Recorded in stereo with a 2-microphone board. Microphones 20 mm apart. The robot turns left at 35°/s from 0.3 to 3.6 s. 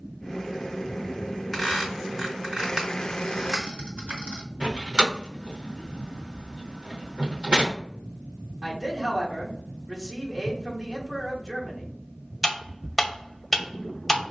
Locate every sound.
1.5 s a squeak: centre (ahead or behind), 1.9 m; by 4.4 s 70° right (ahead or behind), 1.9 m
4.6 s a door slam: 50° right (ahead or behind), 1.0 m
8.6 s a man speaking: 15° right (ahead or behind), 1.3 m
12.4 s cutlery clinking: 5° left (ahead or behind), 0.7 m